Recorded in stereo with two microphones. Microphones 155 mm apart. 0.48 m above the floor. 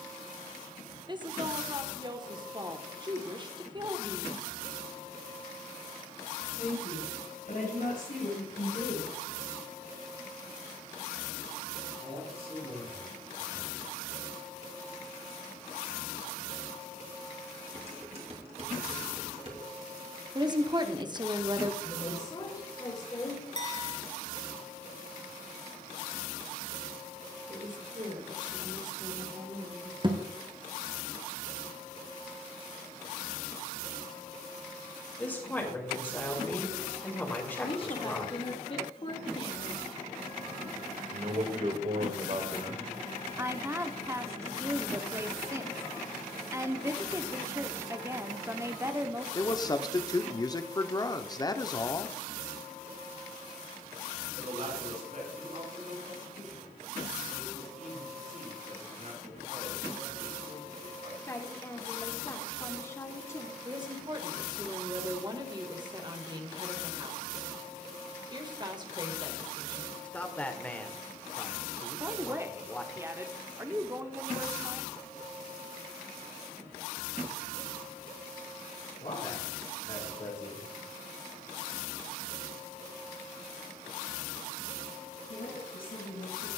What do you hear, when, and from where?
1.1 s a woman speaking: 30° right (ahead or behind), 1.1 m
6.6 s a woman speaking: 60° left (ahead or behind), 6.5 m
12.0 s a man speaking: 40° right (ahead or behind), 4.5 m
17.8 s dishes clattering: 45° right (ahead or behind), 3 m
20.4 s a woman speaking: 30° right (ahead or behind), 0.8 m
21.8 s a woman speaking: 30° left (ahead or behind), 5.5 m
23.6 s a clink: 45° right (ahead or behind), 0.9 m
27.5 s a woman speaking: 55° right (ahead or behind), 2 m
30.0 s a thud: 30° right (ahead or behind), 1.4 m
35.2 s a woman speaking: 10° left (ahead or behind), 2 m
37.6 s a woman speaking: 35° left (ahead or behind), 1.5 m
41.1 s a man speaking: 55° right (ahead or behind), 1.8 m
43.4 s a woman speaking: 20° right (ahead or behind), 0.8 m
49.4 s a man speaking: 25° left (ahead or behind), 0.7 m
54.4 s a man speaking: 55° right (ahead or behind), 5 m
61.3 s a woman speaking: 15° left (ahead or behind), 1.1 m
63.6 s a woman speaking: 30° right (ahead or behind), 1.6 m
70.0 s a man speaking: 10° left (ahead or behind), 1.1 m
72.0 s a woman speaking: 15° right (ahead or behind), 0.8 m
79.0 s a man speaking: 45° left (ahead or behind), 5 m
85.3 s a woman speaking: 80° left, 6.5 m